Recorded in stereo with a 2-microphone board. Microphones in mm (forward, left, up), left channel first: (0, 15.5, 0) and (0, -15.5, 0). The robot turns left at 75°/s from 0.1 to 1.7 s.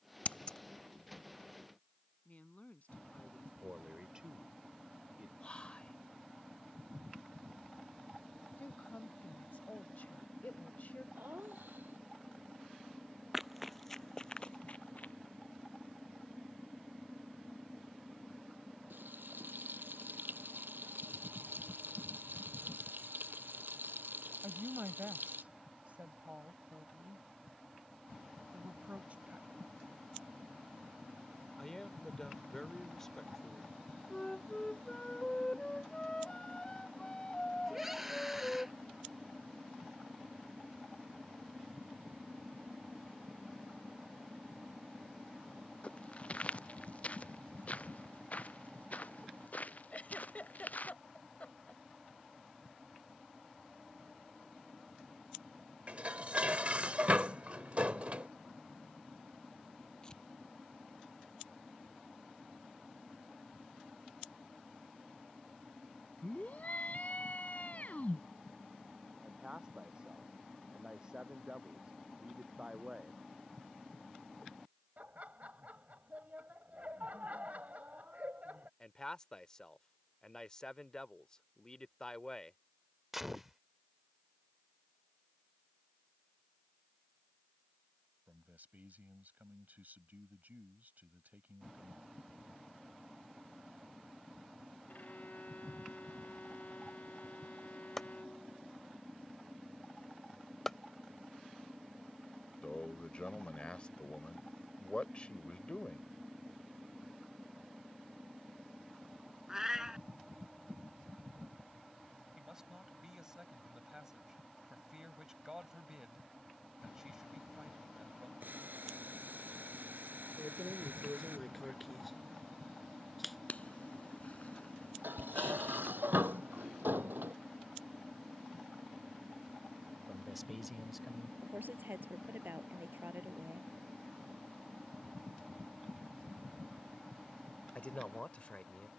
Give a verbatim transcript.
Man learns to fly with the corollary too. It why? Here comes its old chap. It will cheer all. I do my best, said Paul coldly. The reproach packed. I am, madame, very respectfully. Cast thyself, and thy seven doubles, lead it thy way. And pass thyself, and thy seven devils, lead it thy way. From Vespasian's coming to subdue the Jews to the taking of Gamalta. So the gentleman asked the woman what she was doing. He must not be a second in the passage, for fear which God forbid, that she should be frightened and run through. Opening and closing my car keys. From Vespasian's coming, the horses' heads were put about, and they trotted away. I did not want to frighten you.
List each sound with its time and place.
0.2 s scissors: 45° left (ahead or behind); by 0.6 s 25° left (ahead or behind)
2.2 s a woman speaking: 50° left (ahead or behind)
3.6 s a man speaking: 30° right (ahead or behind)
5.4 s whispering: 30° left (ahead or behind)
8.6 s a woman speaking: 60° left (ahead or behind)
11.2 s laughter: 75° right (ahead or behind)
13.3 s running footsteps: 10° right (ahead or behind); by 15.1 s 50° left (ahead or behind)
18.9 s frying: 80° right
24.4 s a woman speaking: 50° right (ahead or behind)
29.5 s a thud: 60° right (ahead or behind)
31.6 s a man speaking: 15° left (ahead or behind)
34.1 s a flute: 25° left (ahead or behind)
37.7 s a scream: 10° right (ahead or behind)
45.8 s footsteps: 40° left (ahead or behind); by 50.9 s 55° left (ahead or behind)
49.9 s a giggle: 45° left (ahead or behind)
55.9 s dishes clattering: 45° right (ahead or behind)
60.0 s tearing paper: 25° left (ahead or behind)
66.2 s a scream: 50° left (ahead or behind)
69.2 s a man speaking: 25° right (ahead or behind)
75.0 s laughter: 50° right (ahead or behind)
78.8 s a man speaking: 20° left (ahead or behind)
83.1 s a gunshot: 10° right (ahead or behind)
88.3 s a man speaking: 60° right (ahead or behind)
94.9 s a violin: 50° left (ahead or behind)
98.0 s chopping: 10° left (ahead or behind)
102.6 s a man speaking: 35° left (ahead or behind)
109.5 s a cat meowing: 20° right (ahead or behind)
112.4 s a man speaking: 15° right (ahead or behind)
118.4 s boiling: 70° right (ahead or behind)
120.4 s keys jangling: centre (ahead or behind)
123.5 s writing: 45° left (ahead or behind)
125.0 s dishes clattering: 85° right
130.1 s a man speaking: 5° right (ahead or behind)
131.4 s a woman speaking: 80° right
137.8 s a man speaking: 40° left (ahead or behind)